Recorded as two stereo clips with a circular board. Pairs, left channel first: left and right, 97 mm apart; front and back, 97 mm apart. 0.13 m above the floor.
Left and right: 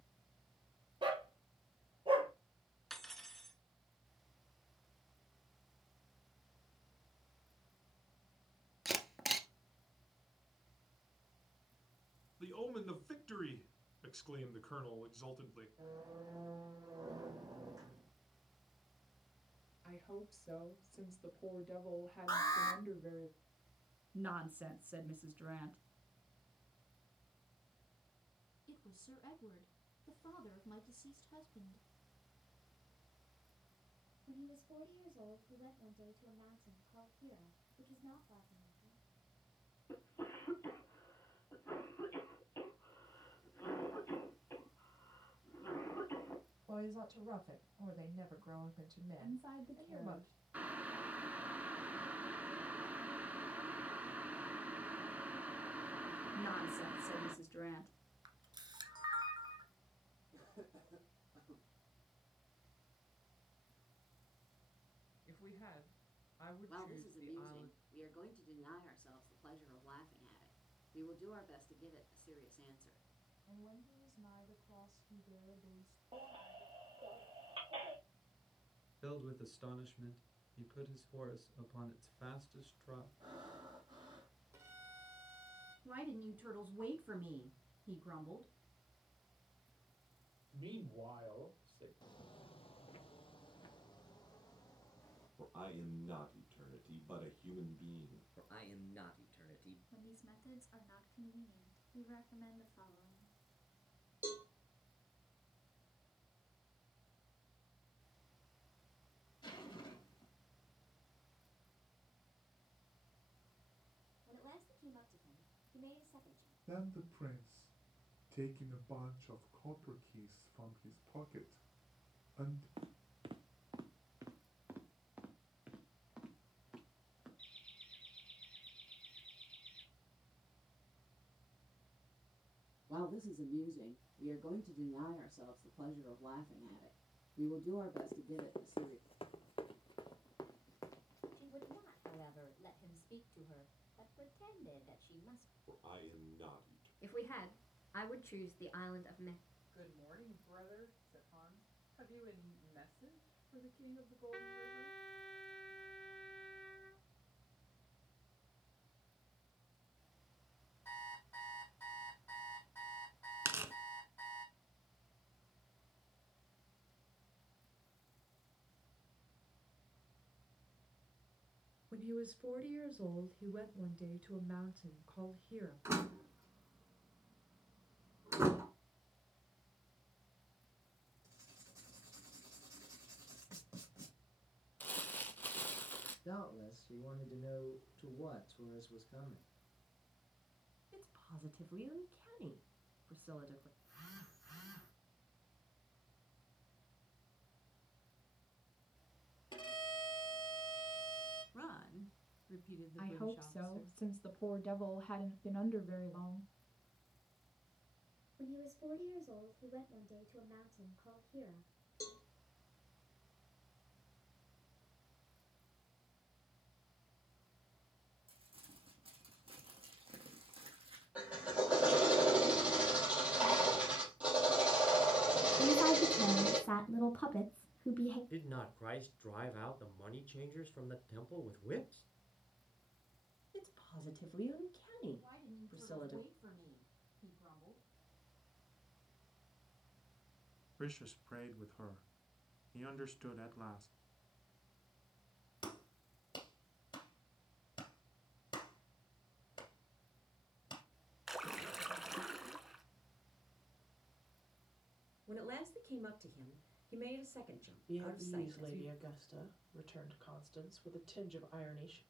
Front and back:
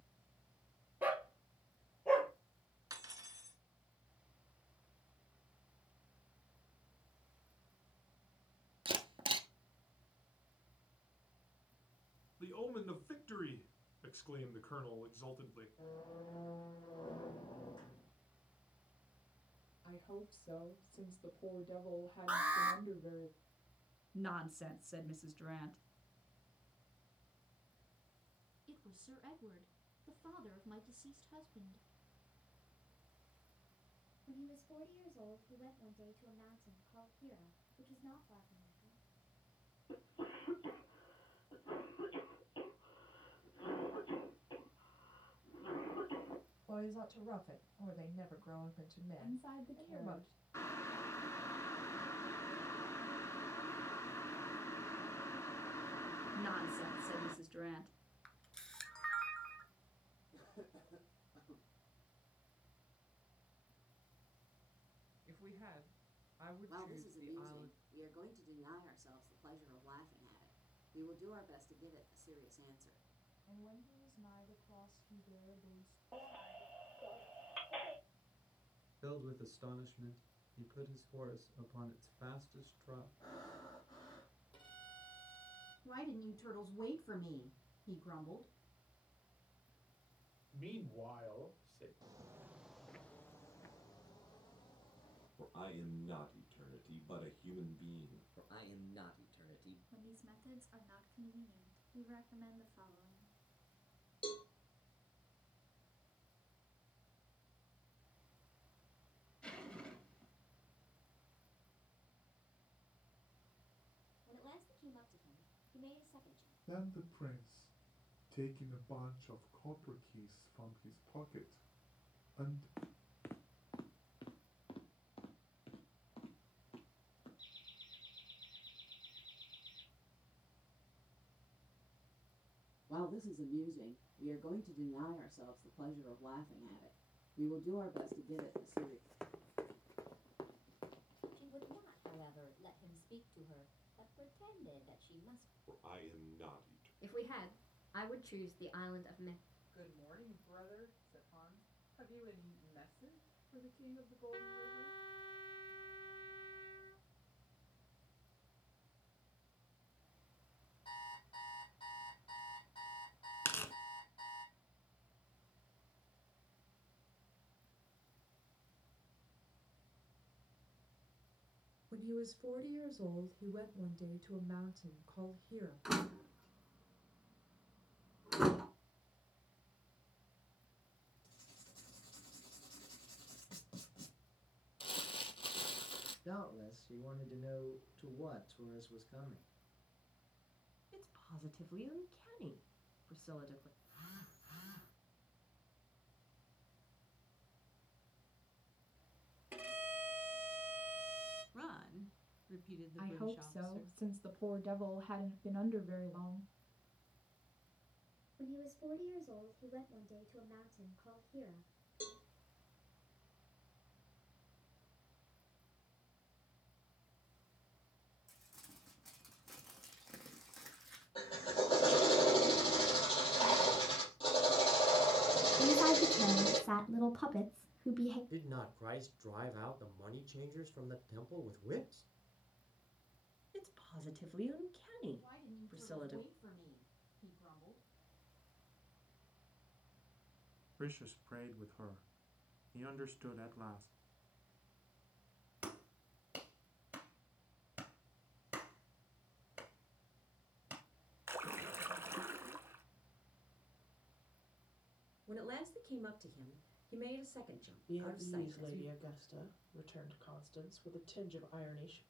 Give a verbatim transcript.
The omen of victory! Exclaimed the colonel exultantly. I hope so, since the poor devil hadn't been under very... Nonsense, said Missus Durant. It was Sir Edward, the father of my deceased husband. When he was forty years old, he went one day to a mountain called Hira, which is not far from London. Boys ought to rough it, or they never grow up into men. Inside the carriage. Nonsense, said Missus Durant. If we had, I would well, choose this is the amusing. Island. We are going to deny ourselves the pleasure of laughing at it. We will do our best to give it a serious answer. And when he was nigh the cross, he there abased. Filled with astonishment, he put his horse upon its fastest trot. Why didn't you turtles wait for me? He grumbled. Meanwhile, said For I am not eternity, but a human being. For I am not eternity. When these methods are not convenient, we recommend the following. When at last they came up to him, he made a second jump. Then the prince, taking a bunch of copper keys from his pocket, and While this is amusing, we are going to deny ourselves the pleasure of laughing at it. We will do our best to give it a serious... She would not, however, let him speak to her, but pretended that she must... For I am not. If we had, I would choose the island of Men. Good morning, brother, said Hans. Have you any message for the king of the Golden River? When he was forty years old, he went one day to a mountain called Hira. Doubtless, he wanted to know to what Taurus was coming. It's positively uncanny, Priscilla declared. Run, repeated the I British hope officer. So, since the poor devil hadn't been under very long. When he was forty years old, he went one day to a mountain called Hira. Inside the carriage sat little puppets who behaved. Did not Christ drive out the money changers from the temple with whips? It's positively uncanny. Why didn't you Priscilla wait for me? He grumbled. Precious prayed with her. He understood at last. When at last they came up to him, he made a second jump, out of sight. Lady Augusta, returned Constance with a tinge of irony.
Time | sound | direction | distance
1.0 | a dog barking | 110° right | 1.6 m
2.9 | cutlery clinking | 175° left | 1.0 m
8.8 | a camera shutter | straight behind | 0.9 m
12.4 | a man speaking | 10° left | 1.5 m
15.8 | a squeak | 40° right | 1.3 m
19.8 | a woman speaking | straight ahead | 2.5 m
22.3 | an alarm | 115° left | 2.0 m
24.1 | a woman speaking | 100° right | 1.0 m
28.7 | a woman speaking | 105° left | 1.4 m
34.3 | a woman speaking | 75° right | 3 m
39.9 | a cough | 30° left | 4 m
46.7 | a woman speaking | 50° right | 5 m
49.2 | a woman speaking | 40° right | 4 m
50.5 | boiling | 30° right | 0.7 m
56.4 | a woman speaking | 105° left | 1.8 m
58.2 | a camera shutter | 80° right | 1.1 m
60.3 | laughter | 40° right | 5 m
65.3 | a woman speaking | 135° left | 1.8 m
66.7 | a woman speaking | 160° left | 1.4 m
73.5 | a woman speaking | 45° right | 5.5 m
76.1 | a baby crying | 95° right | 2.5 m
79.0 | a man speaking | 175° right | 1.7 m
83.2 | breathing | 50° right | 2.5 m
84.5 | a violin | 30° right | 2.5 m
85.8 | a woman speaking | 25° right | 1.6 m
90.5 | a man speaking | 85° right | 3.5 m
92.0 | footsteps | 130° left | 1.0 m
95.4 | a man speaking | 15° right | 3.5 m
98.4 | a man speaking | 25° left | 1.9 m
99.9 | a woman speaking | 130° left | 1.5 m
104.2 | a cowbell | 20° right | 2.5 m
109.4 | a zipper | 75° left | 2.5 m
114.3 | a woman speaking | 30° right | 4.5 m
116.7 | a man speaking | 35° right | 2 m
122.8 | footsteps | 90° right | 0.9 m
127.4 | laughter | 15° left | 1.7 m
132.9 | a woman speaking | 40° right | 4.5 m
138.0 | running footsteps | 140° left | 0.7 m
141.4 | a woman speaking | 30° left | 3.5 m
145.7 | a man speaking | 105° right | 2.5 m
147.0 | a woman speaking | 35° left | 1.9 m
149.7 | a woman speaking | 45° right | 5 m
154.3 | a trumpet | 5° left | 0.7 m
160.8 | an alarm clock | 20° left | 4 m
163.4 | tearing paper | 50° right | 0.7 m
171.9 | a woman speaking | 160° right | 1.5 m
175.8 | a door slam | 95° right | 1.2 m
181.2 | writing | 30° right | 4.5 m
184.8 | crumpling | 20° left | 0.7 m
186.2 | a man speaking | 80° left | 1.5 m
190.9 | a woman speaking | 60° right | 1.1 m
193.8 | a phone buzzing | straight ahead | 4 m
199.5 | a violin | 110° left | 1.6 m
201.5 | a woman speaking | 75° left | 1.1 m
203.0 | a woman speaking | 140° left | 1.1 m
208.4 | a woman speaking | 135° right | 1.8 m
212.0 | a cowbell | 120° left | 1.2 m
218.3 | crumpling | 90° right | 2.5 m
221.2 | a drill | 15° right | 4 m
225.6 | a woman speaking | 75° left | 1.0 m
228.3 | a man speaking | 160° left | 1.4 m
233.5 | a woman speaking | 90° left | 1.8 m
235.2 | a woman speaking | 40° right | 4.5 m
240.8 | a man speaking | 170° left | 1.1 m
245.6 | a clap | 110° left | 2.5 m
251.3 | a splash | 170° right | 0.5 m
255.3 | a woman speaking | 130° right | 1.8 m
257.9 | a woman speaking | straight ahead | 4 m